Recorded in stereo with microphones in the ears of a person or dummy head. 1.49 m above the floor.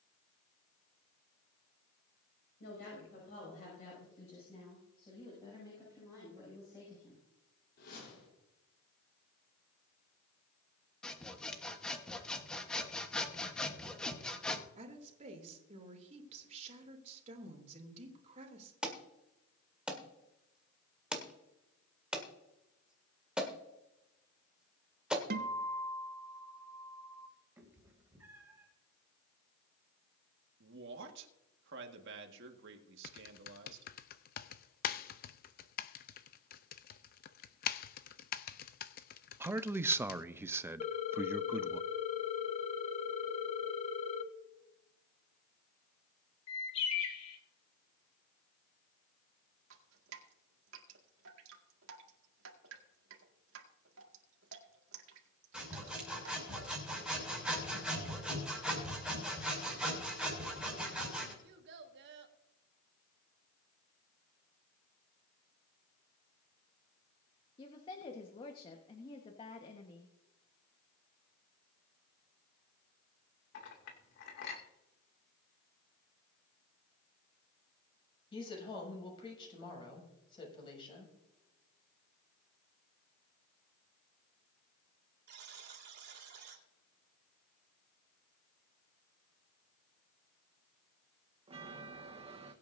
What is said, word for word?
No doubt your papa will have that with you just now, so you had better make up your mind what you will say to him. At its base there were heaps of shattered stones and deep crevices. "What?" cried the badger, greatly scandalized. "Heartily sorry," he said, "for your good work." You go, girl. You've offended his lordship, and he is a bad enemy. "He's at home and will preach tomorrow," said Felicia.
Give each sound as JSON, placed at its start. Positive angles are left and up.
{"t": 2.6, "sound": "a woman speaking", "side_deg": 55, "distance_m": 6.5}
{"t": 7.8, "sound": "a whoosh", "side_deg": 55, "distance_m": 7.0}
{"t": 11.0, "sound": "sawing", "side_deg": 0, "distance_m": 1.2}
{"t": 14.8, "sound": "a woman speaking", "side_deg": -45, "distance_m": 3.0}
{"t": 18.8, "sound": "an alarm", "side_deg": 0, "distance_m": 1.5}
{"t": 25.3, "sound": "a guitar", "side_deg": -60, "distance_m": 1.1}
{"t": 27.6, "sound": "a cat meowing", "side_deg": -10, "distance_m": 2.5}
{"t": 30.6, "sound": "a man speaking", "side_deg": -75, "distance_m": 1.7}
{"t": 33.0, "sound": "typing on a keyboard", "side_deg": 50, "distance_m": 0.6}
{"t": 39.4, "sound": "a man speaking", "side_deg": -20, "distance_m": 0.6}
{"t": 40.8, "sound": "a ringtone", "side_deg": 35, "distance_m": 0.7}
{"t": 46.5, "sound": "a bird", "side_deg": 75, "distance_m": 1.4}
{"t": 49.7, "sound": "dripping", "side_deg": -80, "distance_m": 2.0}
{"t": 55.5, "sound": "sawing", "side_deg": 0, "distance_m": 5.5}
{"t": 61.4, "sound": "a child speaking", "side_deg": -70, "distance_m": 1.7}
{"t": 67.6, "sound": "a woman speaking", "side_deg": 25, "distance_m": 1.3}
{"t": 73.5, "sound": "a clink", "side_deg": 60, "distance_m": 2.0}
{"t": 78.3, "sound": "a woman speaking", "side_deg": 25, "distance_m": 7.0}
{"t": 85.3, "sound": "a buzzer", "side_deg": -55, "distance_m": 2.0}
{"t": 91.5, "sound": "a chime", "side_deg": -30, "distance_m": 1.1}